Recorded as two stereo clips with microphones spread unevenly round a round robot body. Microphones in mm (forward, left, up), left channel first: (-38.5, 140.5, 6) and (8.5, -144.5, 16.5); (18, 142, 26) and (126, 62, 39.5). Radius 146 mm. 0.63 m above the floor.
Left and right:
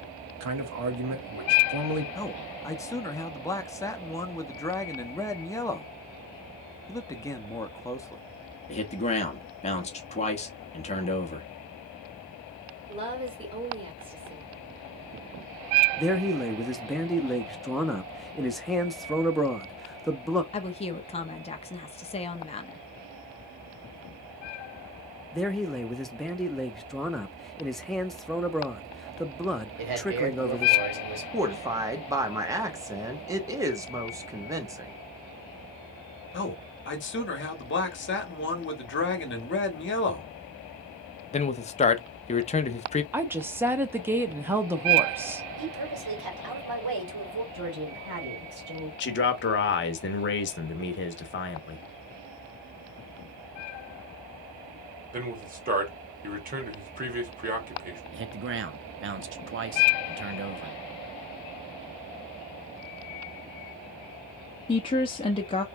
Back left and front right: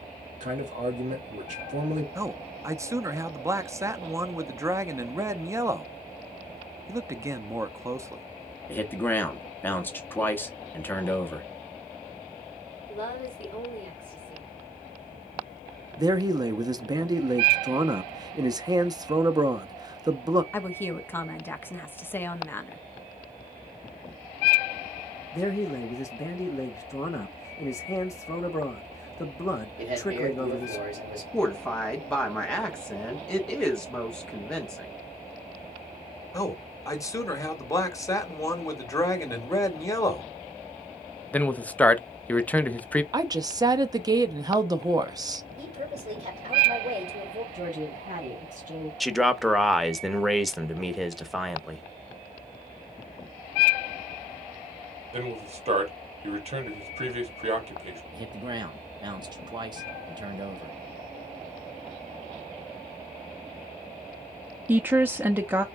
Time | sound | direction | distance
0.4 | a man speaking | 60° right | 1.3 m
2.1 | a man speaking | 30° left | 0.6 m
8.7 | a man speaking | 105° left | 1.1 m
12.9 | a woman speaking | 155° right | 1.7 m
16.0 | a man speaking | 15° left | 0.6 m
20.5 | a woman speaking | 115° left | 0.6 m
25.3 | a man speaking | 175° right | 0.6 m
29.8 | a man speaking | 70° right | 1.8 m
31.3 | a woman speaking | 150° right | 0.9 m
36.3 | a man speaking | 100° left | 1.4 m
41.3 | a man speaking | 95° left | 0.5 m
43.1 | a woman speaking | 5° right | 0.6 m
45.6 | a woman speaking | 90° right | 2.5 m
47.5 | a woman speaking | 30° right | 1.8 m
49.0 | a man speaking | 55° left | 0.9 m
55.1 | a man speaking | 30° right | 1.6 m
58.1 | a man speaking | 80° right | 0.6 m
64.7 | a woman speaking | 40° left | 0.6 m